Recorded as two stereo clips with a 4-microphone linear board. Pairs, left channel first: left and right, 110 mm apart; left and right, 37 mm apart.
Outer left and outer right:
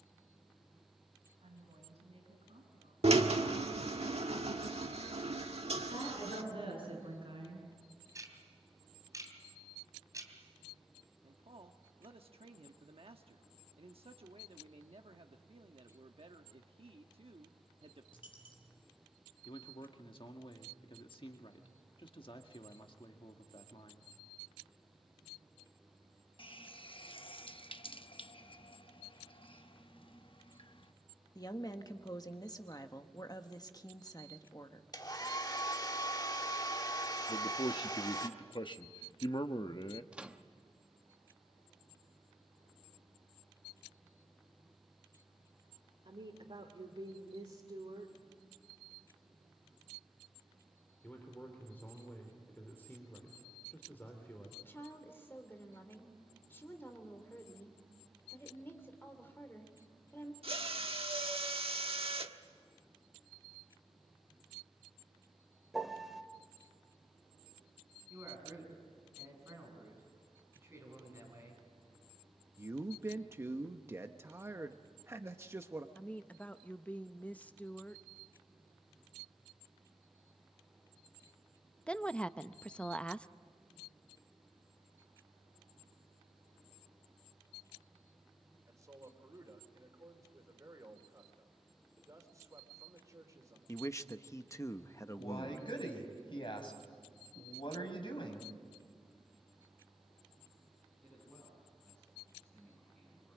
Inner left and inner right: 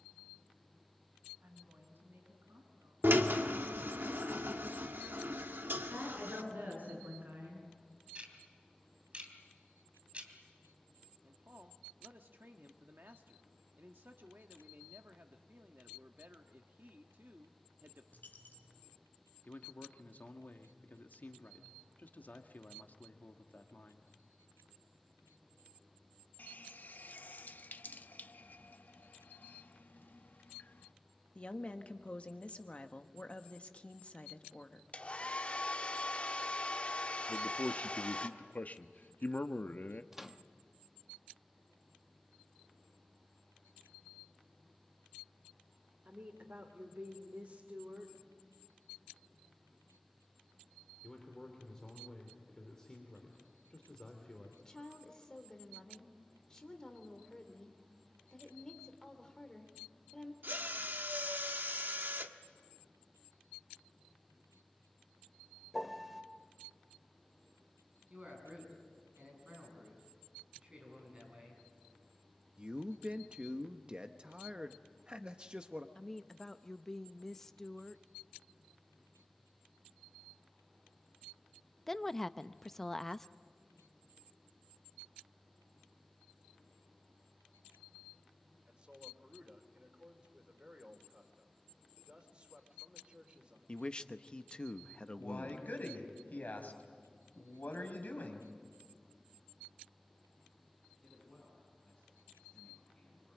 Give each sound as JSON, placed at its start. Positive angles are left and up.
{"t": 1.4, "sound": "a woman speaking", "side_deg": -80, "distance_m": 4.5}
{"t": 3.0, "sound": "a drill", "side_deg": -70, "distance_m": 1.8}
{"t": 5.9, "sound": "a woman speaking", "side_deg": -50, "distance_m": 9.0}
{"t": 8.2, "sound": "ticking", "side_deg": -30, "distance_m": 3.0}
{"t": 11.2, "sound": "a man speaking", "side_deg": -60, "distance_m": 1.1}
{"t": 18.1, "sound": "a dropped coin", "side_deg": 50, "distance_m": 2.5}
{"t": 19.4, "sound": "a man speaking", "side_deg": 50, "distance_m": 1.7}
{"t": 26.4, "sound": "a running tap", "side_deg": 55, "distance_m": 0.8}
{"t": 31.4, "sound": "a woman speaking", "side_deg": 35, "distance_m": 1.2}
{"t": 34.9, "sound": "a hair dryer", "side_deg": 35, "distance_m": 1.2}
{"t": 37.3, "sound": "a man speaking", "side_deg": 45, "distance_m": 1.0}
{"t": 40.1, "sound": "a microwave", "side_deg": -10, "distance_m": 0.9}
{"t": 46.0, "sound": "a woman speaking", "side_deg": -60, "distance_m": 2.5}
{"t": 51.0, "sound": "a man speaking", "side_deg": 15, "distance_m": 3.0}
{"t": 54.6, "sound": "a woman speaking", "side_deg": 20, "distance_m": 3.0}
{"t": 60.4, "sound": "a drill", "side_deg": -55, "distance_m": 1.2}
{"t": 65.7, "sound": "a piano", "side_deg": 0, "distance_m": 1.1}
{"t": 68.1, "sound": "a man speaking", "side_deg": -25, "distance_m": 7.5}
{"t": 72.6, "sound": "a man speaking", "side_deg": -25, "distance_m": 1.0}
{"t": 76.0, "sound": "a woman speaking", "side_deg": 15, "distance_m": 0.7}
{"t": 81.9, "sound": "a woman speaking", "side_deg": 10, "distance_m": 0.5}
{"t": 88.7, "sound": "a man speaking", "side_deg": -30, "distance_m": 3.0}
{"t": 93.7, "sound": "a man speaking", "side_deg": 25, "distance_m": 0.9}
{"t": 95.2, "sound": "a man speaking", "side_deg": 50, "distance_m": 4.0}
{"t": 101.0, "sound": "a man speaking", "side_deg": 10, "distance_m": 7.0}